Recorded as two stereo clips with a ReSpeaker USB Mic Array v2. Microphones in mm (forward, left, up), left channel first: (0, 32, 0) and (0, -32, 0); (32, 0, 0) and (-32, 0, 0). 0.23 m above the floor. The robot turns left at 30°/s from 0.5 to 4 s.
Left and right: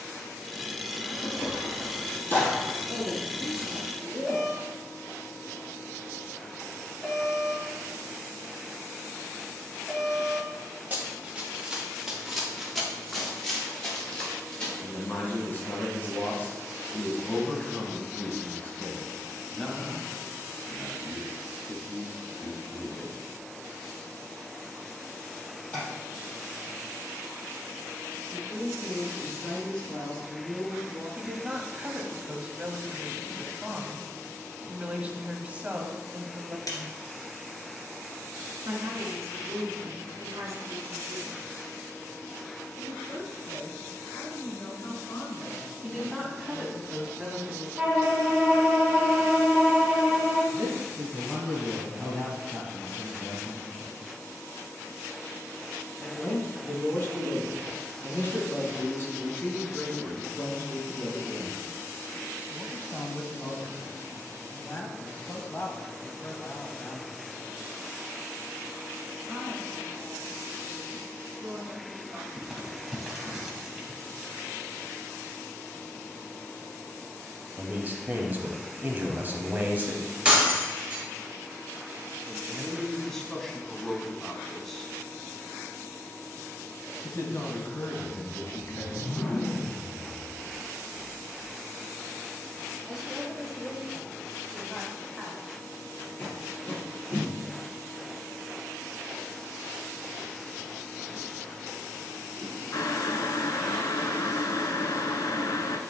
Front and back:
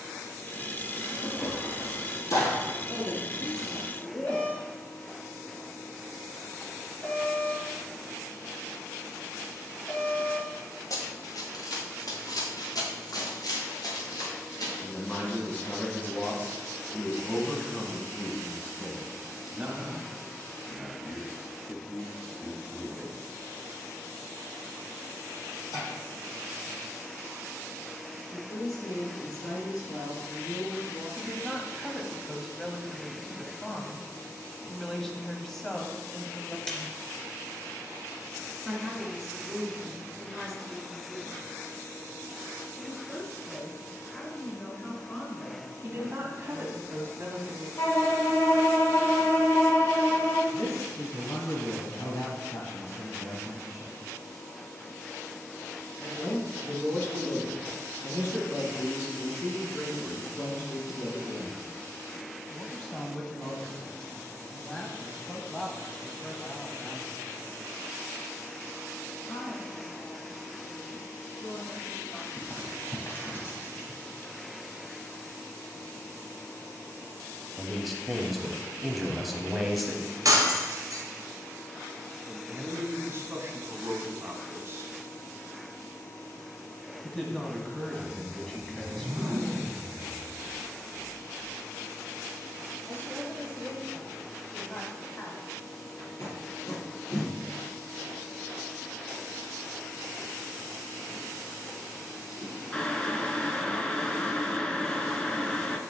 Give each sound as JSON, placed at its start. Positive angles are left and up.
{"t": 1.1, "sound": "tearing paper", "azimuth_deg": 75, "distance_m": 2.0}
{"t": 2.9, "sound": "a woman speaking", "azimuth_deg": 75, "distance_m": 3.0}
{"t": 4.3, "sound": "a doorbell", "azimuth_deg": 10, "distance_m": 1.5}
{"t": 10.9, "sound": "running footsteps", "azimuth_deg": -30, "distance_m": 1.9}
{"t": 14.8, "sound": "a man speaking", "azimuth_deg": 50, "distance_m": 1.9}
{"t": 19.5, "sound": "a man speaking", "azimuth_deg": 135, "distance_m": 1.7}
{"t": 25.7, "sound": "tapping", "azimuth_deg": 25, "distance_m": 3.5}
{"t": 28.3, "sound": "a woman speaking", "azimuth_deg": 15, "distance_m": 3.5}
{"t": 31.2, "sound": "a woman speaking", "azimuth_deg": -75, "distance_m": 1.0}
{"t": 36.7, "sound": "a snare drum", "azimuth_deg": 75, "distance_m": 1.9}
{"t": 38.6, "sound": "a woman speaking", "azimuth_deg": -85, "distance_m": 2.5}
{"t": 42.7, "sound": "a woman speaking", "azimuth_deg": 65, "distance_m": 3.0}
{"t": 45.8, "sound": "a woman speaking", "azimuth_deg": -160, "distance_m": 2.0}
{"t": 47.8, "sound": "a violin", "azimuth_deg": -20, "distance_m": 1.5}
{"t": 50.5, "sound": "a man speaking", "azimuth_deg": -15, "distance_m": 1.7}
{"t": 56.0, "sound": "a man speaking", "azimuth_deg": 40, "distance_m": 2.5}
{"t": 62.5, "sound": "a man speaking", "azimuth_deg": 65, "distance_m": 1.3}
{"t": 69.2, "sound": "a woman speaking", "azimuth_deg": -25, "distance_m": 2.5}
{"t": 72.4, "sound": "crumpling", "azimuth_deg": -10, "distance_m": 1.6}
{"t": 77.6, "sound": "a man speaking", "azimuth_deg": -90, "distance_m": 1.1}
{"t": 80.2, "sound": "breaking glass", "azimuth_deg": -160, "distance_m": 1.8}
{"t": 82.3, "sound": "a man speaking", "azimuth_deg": 170, "distance_m": 1.4}
{"t": 87.0, "sound": "a man speaking", "azimuth_deg": 75, "distance_m": 1.5}
{"t": 88.5, "sound": "a whoosh", "azimuth_deg": 155, "distance_m": 0.6}
{"t": 92.9, "sound": "a woman speaking", "azimuth_deg": -5, "distance_m": 1.8}
{"t": 96.0, "sound": "tape being pulled", "azimuth_deg": 25, "distance_m": 3.5}
{"t": 102.7, "sound": "boiling", "azimuth_deg": 75, "distance_m": 0.7}